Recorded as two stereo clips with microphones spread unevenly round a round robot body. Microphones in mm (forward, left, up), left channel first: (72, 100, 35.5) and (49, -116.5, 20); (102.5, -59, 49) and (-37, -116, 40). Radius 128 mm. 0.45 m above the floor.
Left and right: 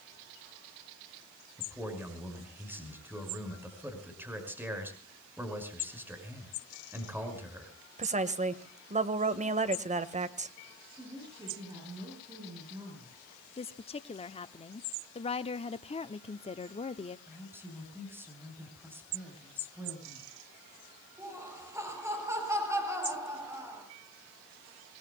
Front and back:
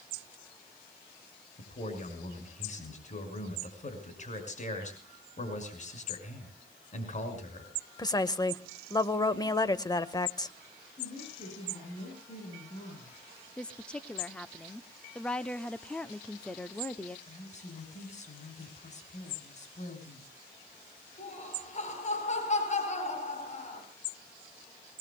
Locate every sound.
1.6 s a man speaking: 15° right, 5.5 m
8.0 s a woman speaking: 40° right, 1.7 m
11.0 s a woman speaking: 25° right, 9 m
13.6 s a woman speaking: 105° left, 0.7 m
17.3 s a woman speaking: 15° right, 6 m
21.2 s laughter: 20° right, 9.5 m